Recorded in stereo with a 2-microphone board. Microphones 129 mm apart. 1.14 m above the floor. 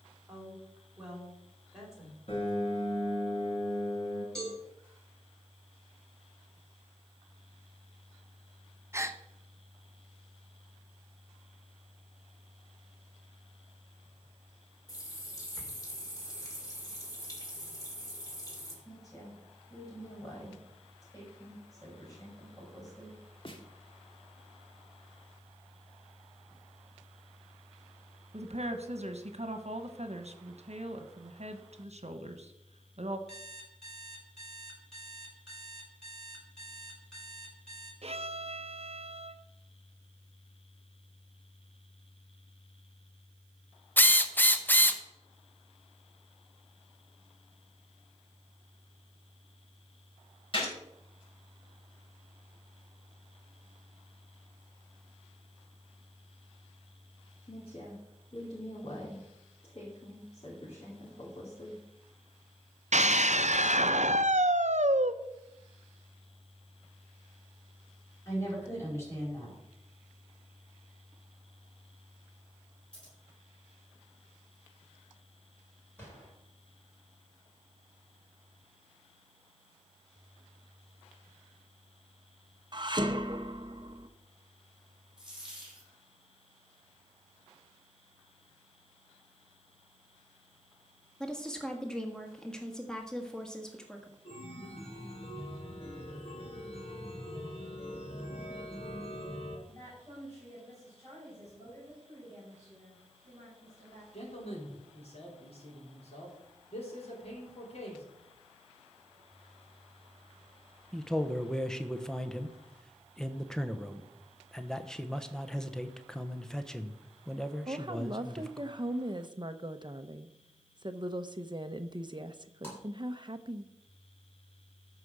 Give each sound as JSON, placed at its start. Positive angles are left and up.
{"t": 0.3, "sound": "a woman speaking", "side_deg": -5, "distance_m": 4.5}
{"t": 2.3, "sound": "a piano", "side_deg": 50, "distance_m": 4.5}
{"t": 4.3, "sound": "a cowbell", "side_deg": 5, "distance_m": 4.5}
{"t": 8.9, "sound": "a gasp", "side_deg": -20, "distance_m": 0.7}
{"t": 14.9, "sound": "a running tap", "side_deg": 25, "distance_m": 2.5}
{"t": 18.9, "sound": "a woman speaking", "side_deg": 25, "distance_m": 5.0}
{"t": 23.4, "sound": "a snare drum", "side_deg": 40, "distance_m": 1.5}
{"t": 28.3, "sound": "a woman speaking", "side_deg": -55, "distance_m": 1.2}
{"t": 33.3, "sound": "an alarm clock", "side_deg": 5, "distance_m": 6.0}
{"t": 38.0, "sound": "a violin", "side_deg": -50, "distance_m": 0.6}
{"t": 44.0, "sound": "a drill", "side_deg": 15, "distance_m": 0.7}
{"t": 50.5, "sound": "a gunshot", "side_deg": 40, "distance_m": 4.5}
{"t": 57.5, "sound": "a woman speaking", "side_deg": 45, "distance_m": 2.5}
{"t": 62.9, "sound": "a scream", "side_deg": -65, "distance_m": 0.6}
{"t": 68.2, "sound": "a woman speaking", "side_deg": 20, "distance_m": 4.5}
{"t": 72.9, "sound": "scissors", "side_deg": 10, "distance_m": 6.0}
{"t": 76.0, "sound": "a gunshot", "side_deg": 15, "distance_m": 5.5}
{"t": 82.7, "sound": "dishes clattering", "side_deg": -35, "distance_m": 0.8}
{"t": 85.2, "sound": "a dropped coin", "side_deg": -5, "distance_m": 6.5}
{"t": 91.2, "sound": "a woman speaking", "side_deg": 5, "distance_m": 1.5}
{"t": 94.2, "sound": "a chime", "side_deg": 50, "distance_m": 1.9}
{"t": 99.7, "sound": "a woman speaking", "side_deg": 20, "distance_m": 6.0}
{"t": 104.1, "sound": "a man speaking", "side_deg": 55, "distance_m": 4.0}
{"t": 110.9, "sound": "a man speaking", "side_deg": 5, "distance_m": 0.9}
{"t": 117.7, "sound": "a woman speaking", "side_deg": -35, "distance_m": 0.8}
{"t": 122.6, "sound": "a splash", "side_deg": 10, "distance_m": 7.0}